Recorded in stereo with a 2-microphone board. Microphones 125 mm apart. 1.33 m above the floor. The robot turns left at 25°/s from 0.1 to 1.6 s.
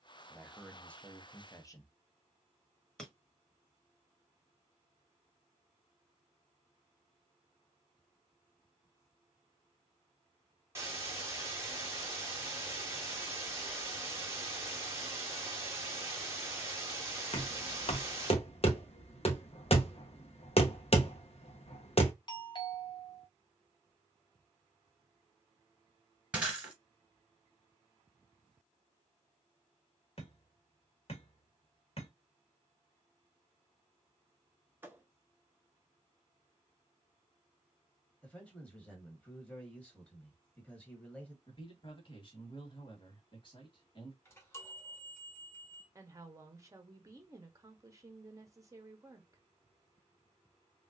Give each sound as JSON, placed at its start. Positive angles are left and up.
{"t": 0.3, "sound": "a man speaking", "azimuth_deg": -175, "distance_m": 0.7}
{"t": 3.0, "sound": "breaking glass", "side_deg": 5, "distance_m": 1.2}
{"t": 10.8, "sound": "a hiss", "side_deg": -25, "distance_m": 1.7}
{"t": 17.3, "sound": "knocking", "side_deg": 55, "distance_m": 0.8}
{"t": 22.3, "sound": "a doorbell", "side_deg": 40, "distance_m": 0.8}
{"t": 26.3, "sound": "breaking glass", "side_deg": -10, "distance_m": 1.7}
{"t": 30.2, "sound": "hammering", "side_deg": 55, "distance_m": 1.3}
{"t": 34.8, "sound": "a thud", "side_deg": -20, "distance_m": 0.7}
{"t": 38.2, "sound": "a man speaking", "side_deg": 10, "distance_m": 1.1}
{"t": 41.5, "sound": "a man speaking", "side_deg": 45, "distance_m": 1.3}
{"t": 44.2, "sound": "a chime", "side_deg": 20, "distance_m": 1.8}
{"t": 46.0, "sound": "a woman speaking", "side_deg": -25, "distance_m": 0.9}